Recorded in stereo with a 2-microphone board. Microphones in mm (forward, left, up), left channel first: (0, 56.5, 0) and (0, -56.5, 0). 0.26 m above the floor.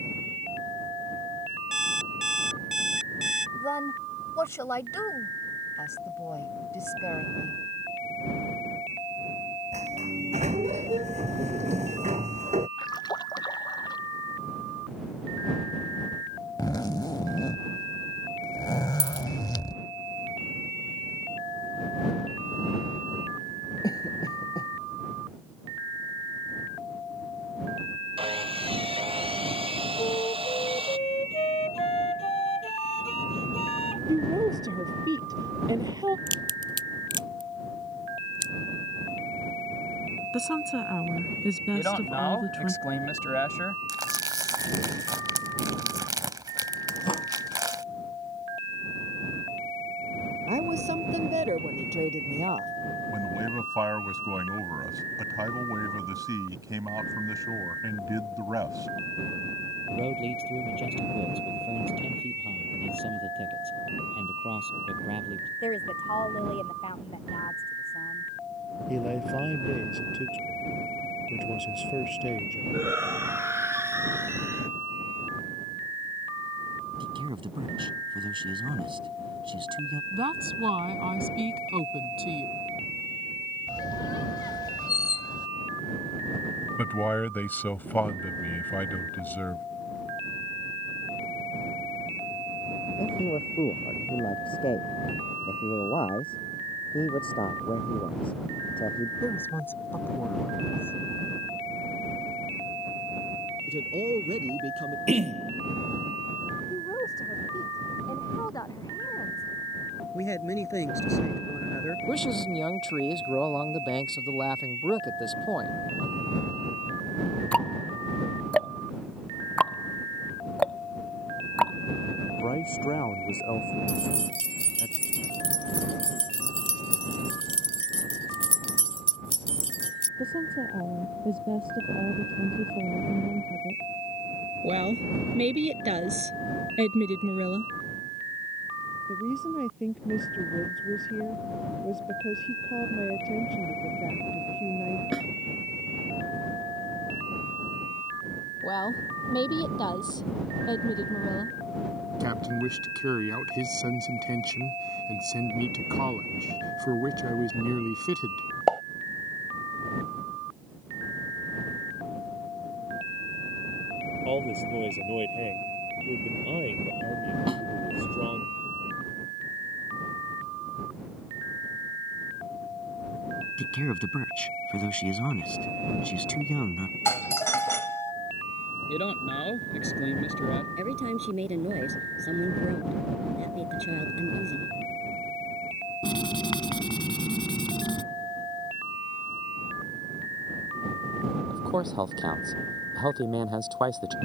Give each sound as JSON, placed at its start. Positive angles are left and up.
{"t": 1.7, "sound": "an alarm clock", "side_deg": -5}
{"t": 3.6, "sound": "a woman speaking", "side_deg": 25}
{"t": 9.7, "sound": "a sliding door", "side_deg": -85}
{"t": 12.8, "sound": "a splash", "side_deg": 40}
{"t": 16.6, "sound": "a zipper", "side_deg": 35}
{"t": 19.0, "sound": "a dropped coin", "side_deg": -70}
{"t": 23.8, "sound": "a cough", "side_deg": 35}
{"t": 28.2, "sound": "sawing", "side_deg": -55}
{"t": 30.0, "sound": "a flute", "side_deg": 60}
{"t": 34.1, "sound": "a woman speaking", "side_deg": -35}
{"t": 36.3, "sound": "a crack", "side_deg": -45}
{"t": 40.3, "sound": "a woman speaking", "side_deg": 0}
{"t": 41.7, "sound": "a man speaking", "side_deg": 25}
{"t": 43.9, "sound": "crumpling", "side_deg": -35}
{"t": 46.9, "sound": "a microwave", "side_deg": 45}
{"t": 50.5, "sound": "a woman speaking", "side_deg": -85}
{"t": 53.1, "sound": "a man speaking", "side_deg": -30}
{"t": 59.9, "sound": "a man speaking", "side_deg": -55}
{"t": 65.6, "sound": "a woman speaking", "side_deg": 55}
{"t": 68.9, "sound": "a man speaking", "side_deg": 0}
{"t": 72.7, "sound": "a shout", "side_deg": -20}
{"t": 77.0, "sound": "a man speaking", "side_deg": -50}
{"t": 80.1, "sound": "a woman speaking", "side_deg": -55}
{"t": 83.7, "sound": "a squeak", "side_deg": 35}
{"t": 86.8, "sound": "a man speaking", "side_deg": 15}
{"t": 93.0, "sound": "a man speaking", "side_deg": 50}
{"t": 99.2, "sound": "a woman speaking", "side_deg": 20}
{"t": 103.7, "sound": "a man speaking", "side_deg": -65}
{"t": 105.1, "sound": "throat clearing", "side_deg": -85}
{"t": 106.7, "sound": "a woman speaking", "side_deg": 35}
{"t": 110.1, "sound": "a man speaking", "side_deg": 30}
{"t": 112.1, "sound": "a man speaking", "side_deg": 5}
{"t": 117.5, "sound": "ticking", "side_deg": 10}
{"t": 122.4, "sound": "a man speaking", "side_deg": 50}
{"t": 123.9, "sound": "keys jangling", "side_deg": 50}
{"t": 130.2, "sound": "a woman speaking", "side_deg": -50}
{"t": 134.6, "sound": "a woman speaking", "side_deg": -70}
{"t": 139.1, "sound": "a woman speaking", "side_deg": 5}
{"t": 145.1, "sound": "a snare drum", "side_deg": 5}
{"t": 148.6, "sound": "a woman speaking", "side_deg": 35}
{"t": 152.2, "sound": "a man speaking", "side_deg": -35}
{"t": 158.7, "sound": "a pop", "side_deg": -5}
{"t": 164.2, "sound": "a man speaking", "side_deg": -65}
{"t": 167.5, "sound": "a snare drum", "side_deg": -55}
{"t": 173.6, "sound": "a man speaking", "side_deg": 10}
{"t": 177.1, "sound": "a doorbell", "side_deg": 25}
{"t": 178.9, "sound": "a man speaking", "side_deg": 70}
{"t": 180.8, "sound": "a woman speaking", "side_deg": -75}
{"t": 186.0, "sound": "writing", "side_deg": 45}
{"t": 191.5, "sound": "a man speaking", "side_deg": -40}